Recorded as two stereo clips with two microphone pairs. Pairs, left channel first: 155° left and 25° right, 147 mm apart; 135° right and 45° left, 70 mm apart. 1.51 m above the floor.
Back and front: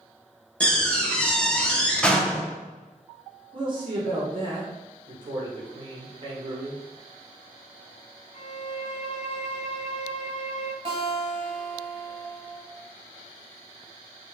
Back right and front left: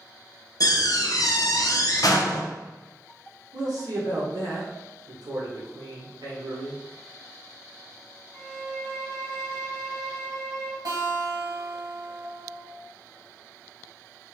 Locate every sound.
0.6 s a door slam: 125° right, 0.5 m
3.5 s a man speaking: 30° left, 0.9 m
8.3 s a violin: 150° left, 0.6 m
10.8 s a guitar: 25° left, 1.1 m